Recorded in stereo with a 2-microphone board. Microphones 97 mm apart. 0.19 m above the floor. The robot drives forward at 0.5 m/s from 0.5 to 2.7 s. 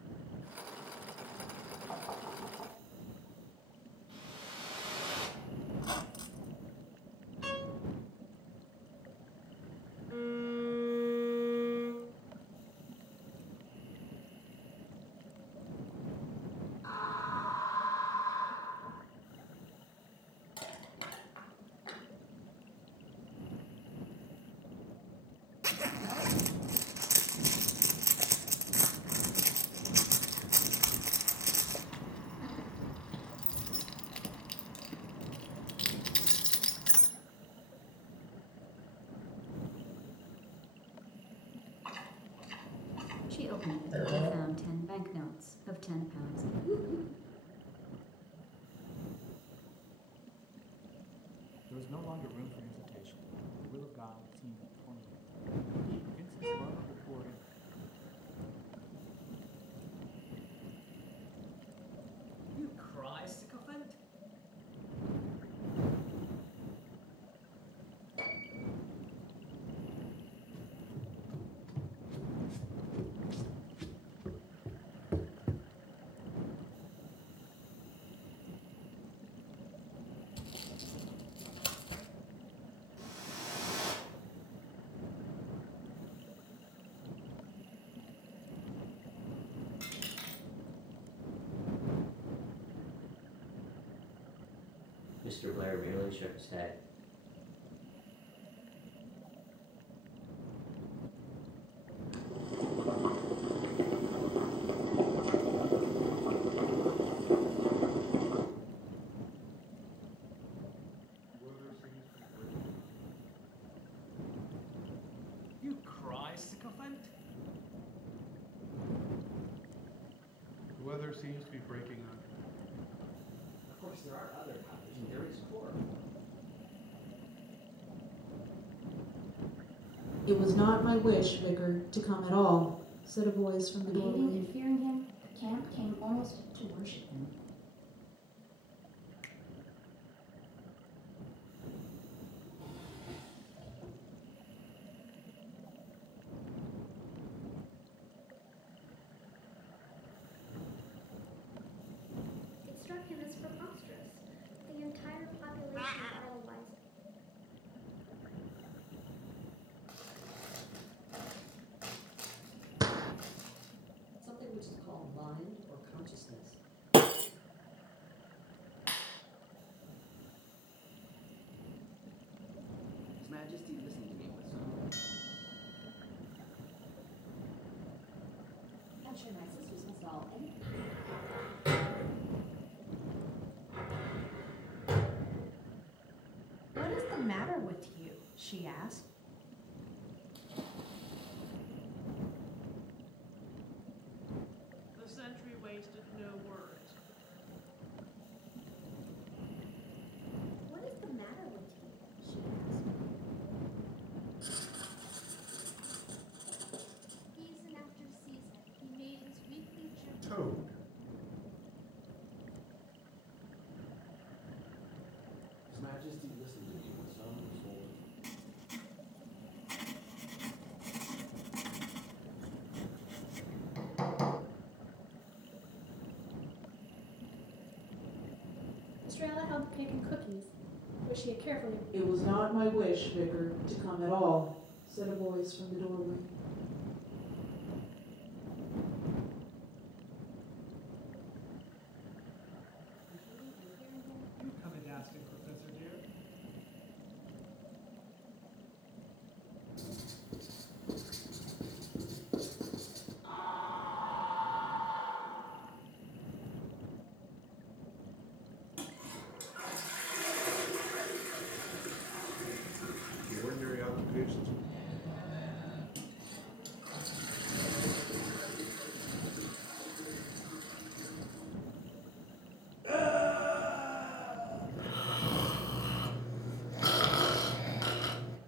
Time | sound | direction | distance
1.9 | knocking | 5° left (ahead or behind) | 1.2 m
4.1 | a whoosh | 60° right (ahead or behind) | 6 m
5.8 | a squeak | 55° left (ahead or behind) | 0.5 m
7.4 | a violin | centre (ahead or behind) | 2 m
10.1 | a violin | 30° right (ahead or behind) | 1.2 m
16.8 | a scream | 35° left (ahead or behind) | 1.6 m
20.6 | crushing | 65° left (ahead or behind) | 2.5 m
25.6 | a zipper | 35° right (ahead or behind) | 0.6 m
30.9 | keys jangling | 10° left (ahead or behind) | 0.6 m
41.9 | chewing | 10° right (ahead or behind) | 1.5 m
43.3 | a woman speaking | 5° left (ahead or behind) | 2.0 m
46.6 | laughter | 55° left (ahead or behind) | 3 m
51.7 | a man speaking | centre (ahead or behind) | 1.1 m
56.4 | a violin | 35° right (ahead or behind) | 3.5 m
62.6 | a man speaking | 5° left (ahead or behind) | 2.5 m
68.2 | a piano | 65° right (ahead or behind) | 2 m
70.5 | running footsteps | 10° left (ahead or behind) | 3 m
80.4 | sawing | 75° left (ahead or behind) | 0.9 m
83.0 | a whoosh | 35° right (ahead or behind) | 6.5 m
89.8 | a dropped coin | 25° right (ahead or behind) | 1.9 m
95.2 | a man speaking | 60° right (ahead or behind) | 3 m
102.1 | boiling | 75° right (ahead or behind) | 1.5 m
111.3 | a man speaking | 65° right (ahead or behind) | 7 m
115.6 | a man speaking | 10° left (ahead or behind) | 1.3 m
120.8 | a man speaking | 15° left (ahead or behind) | 1.1 m
123.7 | a man speaking | 35° right (ahead or behind) | 6 m
130.3 | a woman speaking | 50° left (ahead or behind) | 1.8 m
133.8 | a woman speaking | 40° right (ahead or behind) | 6 m
139.2 | a finger snap | 25° left (ahead or behind) | 1.1 m
142.4 | a drawer | 75° right (ahead or behind) | 5.5 m
152.7 | a woman speaking | 20° right (ahead or behind) | 3 m
155.8 | a cat meowing | centre (ahead or behind) | 0.6 m
159.9 | crumpling | 15° right (ahead or behind) | 2 m
162.8 | a gunshot | 45° right (ahead or behind) | 0.6 m
164.2 | a man speaking | 60° right (ahead or behind) | 4 m
166.9 | breaking glass | 85° right | 0.6 m
168.9 | a clap | 20° left (ahead or behind) | 0.8 m
173.2 | a man speaking | 10° right (ahead or behind) | 1.6 m
174.9 | a bell | 35° left (ahead or behind) | 0.8 m
179.0 | a woman speaking | 65° right (ahead or behind) | 5 m
180.6 | a cupboard door | 50° right (ahead or behind) | 5.5 m
186.8 | a woman speaking | 5° right (ahead or behind) | 1.6 m
190.3 | a splash | 85° right | 1.1 m
195.0 | a woman speaking | 5° right (ahead or behind) | 1.6 m
200.7 | a woman speaking | 45° left (ahead or behind) | 2 m
204.4 | writing | 55° right (ahead or behind) | 1.0 m
207.4 | a woman speaking | 5° right (ahead or behind) | 1.8 m
210.2 | a man speaking | 50° right (ahead or behind) | 2.5 m
215.7 | a man speaking | 50° right (ahead or behind) | 5.5 m
218.2 | writing | centre (ahead or behind) | 0.8 m
223.5 | hammering | 10° left (ahead or behind) | 0.9 m
229.1 | a woman speaking | 50° right (ahead or behind) | 2.5 m
231.9 | a woman speaking | 40° right (ahead or behind) | 4.5 m
243.1 | a woman speaking | 70° right (ahead or behind) | 6 m
244.4 | a man speaking | 20° right (ahead or behind) | 2 m
249.8 | writing | 40° right (ahead or behind) | 2 m
253.2 | a scream | 50° left (ahead or behind) | 2.5 m
258.8 | a toilet flushing | 20° right (ahead or behind) | 1.8 m
263.3 | a man speaking | 25° right (ahead or behind) | 3 m
264.6 | a microwave | 65° left (ahead or behind) | 4 m
265.9 | a toilet flushing | 60° right (ahead or behind) | 1.0 m
272.8 | a shout | 70° right (ahead or behind) | 3.5 m
274.7 | snoring | 40° left (ahead or behind) | 1.3 m